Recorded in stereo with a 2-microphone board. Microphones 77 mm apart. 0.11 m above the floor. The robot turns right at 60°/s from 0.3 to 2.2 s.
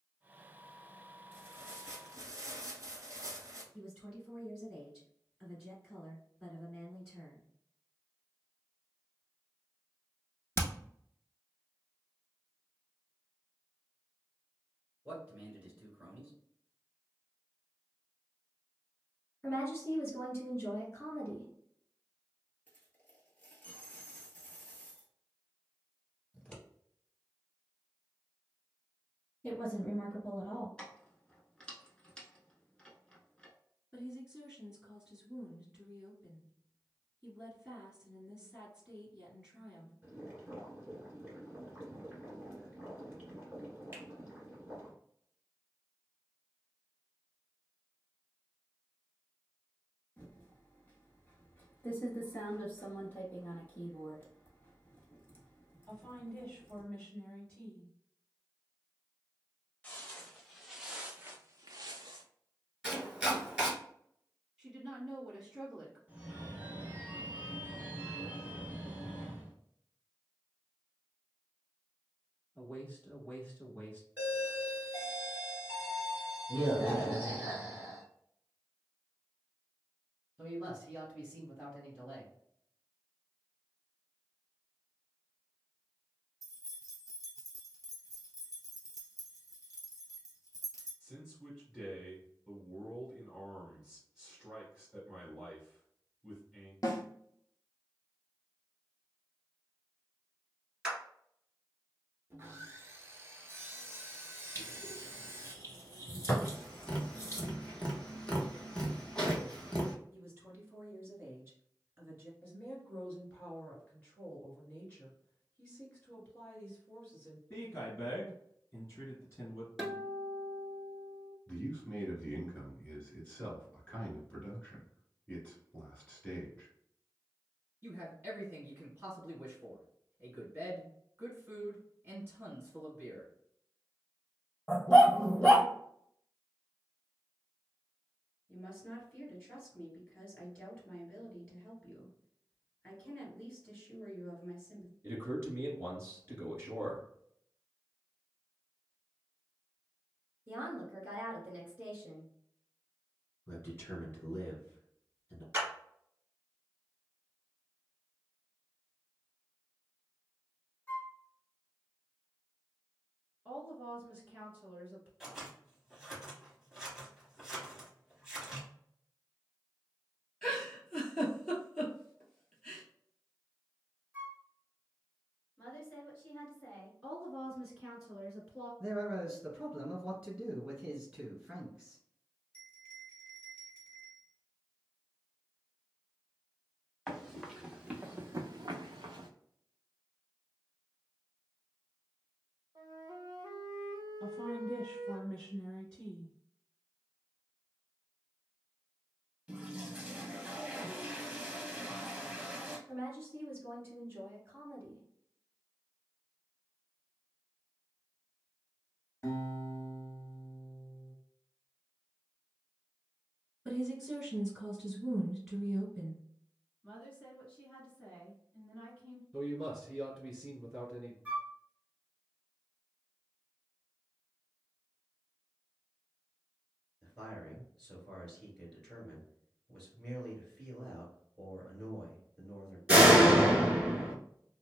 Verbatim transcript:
He was twenty-four years of age, of a jet color, but of a manly turn. What demanded his two cronies? Her Majesty was going to enjoy a comedy. It wasn't remarkable at all. But his exertions caused his wound to reopen. He bled fast and in this sad state, yet in triumph. This is the sound of someone typing on a keyboard. A fine dish for missionary tea. She did not know what a struggle it could. A waste, a waste, a waste. So you must. He ought to be seen without any delay. Since which day the world in arms strikes at my life with anger. He was twenty-four years of age, of a jet. As man grows in power of control over nature, he seeks to apply these forces in. Speak, I beg, entreated the Tin Woodman. The use made of the income is itself a kind of production, its last stage. You have everything you can possibly wish for. A good bed, good food, and tons full of beer. You must not fear to trust me because I doubt my ability to help you. I can at least assure you of my sympathy. It occurred to me at once to go ashore. The onlooker got out at the next station. Who have determined to live and the all of Ozma's counselors of Mother said what she had to say. All of Ozma's counselors applaud. There arose the problem of what to do with his two francs. A fine dish for missionary tea. Her Majesty was going to enjoy a comedy. But his exertions caused his wound to reopen. Mother said what she had to say, and then I came. So you must. He ought to be seen without any. The firing, so far as he could determine, was merely to feel out or annoy the northern.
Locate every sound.
1.3 s tearing paper: 145° right, 1.1 m; by 3.6 s 95° right, 1.1 m
3.7 s a woman speaking: 5° right (ahead or behind), 1.7 m
10.6 s hammering: 35° left (ahead or behind), 0.6 m
15.1 s a man speaking: 20° right (ahead or behind), 1.5 m
19.4 s a woman speaking: 30° left (ahead or behind), 1.9 m
22.7 s a dropped coin: 20° left (ahead or behind), 0.8 m
26.3 s scissors: 10° left (ahead or behind), 1.7 m
29.4 s a woman speaking: 15° left (ahead or behind), 1.9 m
30.8 s keys jangling: 10° left (ahead or behind), 0.8 m
33.9 s a woman speaking: 10° right (ahead or behind), 1.6 m
40.0 s boiling: 15° right (ahead or behind), 1.7 m
43.9 s a finger snap: 30° right (ahead or behind), 1.7 m
50.2 s typing on a keyboard: 25° left (ahead or behind), 0.9 m
55.9 s a woman speaking: 20° left (ahead or behind), 1.7 m
59.8 s footsteps: 20° left (ahead or behind), 1.2 m; by 62.2 s 80° right, 0.8 m
62.8 s chopping: 10° right (ahead or behind), 1.3 m
64.6 s a woman speaking: 5° right (ahead or behind), 1.8 m
66.1 s a phone ringing: 20° right (ahead or behind), 0.7 m
72.5 s a man speaking: 20° left (ahead or behind), 1.1 m
74.2 s a doorbell: 20° right (ahead or behind), 1.7 m
80.4 s a man speaking: 15° right (ahead or behind), 1.9 m
86.4 s keys jangling: 45° left (ahead or behind), 1.4 m
91.0 s a man speaking: centre (ahead or behind), 1.8 m
96.8 s a snare drum: 55° left (ahead or behind), 0.9 m
100.8 s a clap: 10° right (ahead or behind), 1.5 m
102.3 s sawing: 35° right (ahead or behind), 0.5 m
104.5 s crushing: 30° left (ahead or behind), 1.6 m
106.4 s tapping: 10° left (ahead or behind), 0.8 m
110.1 s a woman speaking: 35° right (ahead or behind), 1.3 m
112.4 s a woman speaking: 20° left (ahead or behind), 1.6 m
117.5 s a man speaking: 30° left (ahead or behind), 2.0 m
119.8 s a guitar: 5° right (ahead or behind), 0.8 m
121.5 s a man speaking: 15° left (ahead or behind), 1.5 m
127.8 s a man speaking: 25° right (ahead or behind), 1.9 m
134.7 s a dog barking: 20° left (ahead or behind), 1.2 m
138.5 s a woman speaking: 15° left (ahead or behind), 1.8 m
145.0 s a man speaking: 35° right (ahead or behind), 1.3 m
150.5 s a woman speaking: 20° right (ahead or behind), 1.5 m
153.5 s a man speaking: 25° left (ahead or behind), 1.9 m
155.5 s a clap: 30° right (ahead or behind), 1.6 m
160.9 s a flute: 25° left (ahead or behind), 0.6 m
163.4 s a woman speaking: 25° right (ahead or behind), 1.1 m
165.2 s scissors: 5° right (ahead or behind), 1.7 m
170.4 s a giggle: 10° left (ahead or behind), 0.8 m
174.1 s a flute: 25° right (ahead or behind), 0.6 m
175.6 s a woman speaking: 15° left (ahead or behind), 1.6 m
177.0 s a woman speaking: centre (ahead or behind), 1.2 m
178.8 s a man speaking: 15° right (ahead or behind), 1.6 m
182.5 s a bell: 15° left (ahead or behind), 1.9 m
187.1 s running footsteps: 5° left (ahead or behind), 1.1 m; by 189.3 s 80° right, 0.7 m
192.8 s a flute: 60° right (ahead or behind), 0.7 m
194.2 s a woman speaking: 10° left (ahead or behind), 1.2 m
199.5 s a toilet flushing: 15° right (ahead or behind), 1.1 m
202.9 s a woman speaking: 30° right (ahead or behind), 1.4 m
209.2 s a guitar: 35° left (ahead or behind), 1.3 m
213.7 s a woman speaking: 5° right (ahead or behind), 1.4 m
216.8 s a woman speaking: 15° left (ahead or behind), 1.5 m
219.3 s a man speaking: 5° right (ahead or behind), 1.7 m
221.2 s a flute: 20° right (ahead or behind), 0.6 m
227.0 s a man speaking: 5° left (ahead or behind), 1.5 m
232.9 s a door slam: 20° right (ahead or behind), 0.8 m